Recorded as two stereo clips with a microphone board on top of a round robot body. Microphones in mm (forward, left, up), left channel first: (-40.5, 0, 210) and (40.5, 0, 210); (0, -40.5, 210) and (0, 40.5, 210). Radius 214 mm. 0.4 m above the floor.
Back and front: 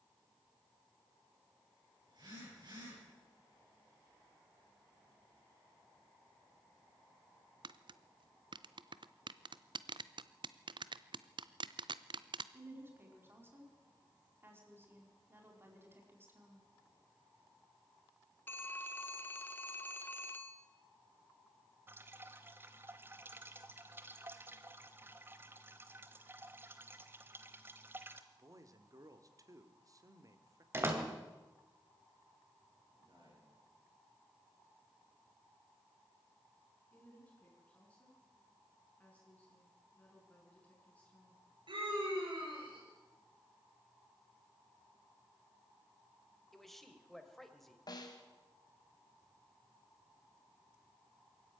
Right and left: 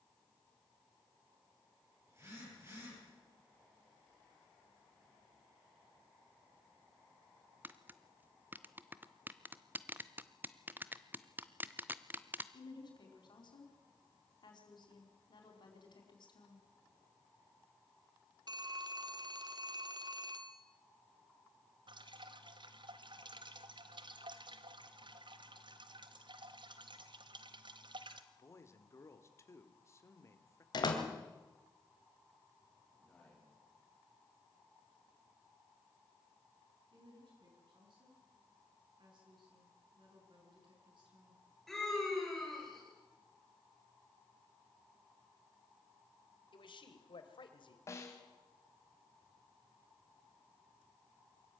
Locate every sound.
2.1 s a phone buzzing: 35° left, 9 m
7.6 s tapping: 20° left, 0.6 m
12.5 s a woman speaking: 65° right, 4.5 m
18.5 s a phone ringing: 115° left, 1.3 m
21.9 s dripping: 65° left, 0.6 m
28.3 s a man speaking: 40° right, 2 m
30.7 s a door slam: 60° right, 2.5 m
33.0 s a man speaking: 10° right, 8.5 m
36.9 s a woman speaking: 105° left, 7 m
41.7 s a scream: 5° right, 8.5 m
46.5 s a man speaking: 95° right, 2.5 m
47.9 s a snare drum: 145° right, 2.5 m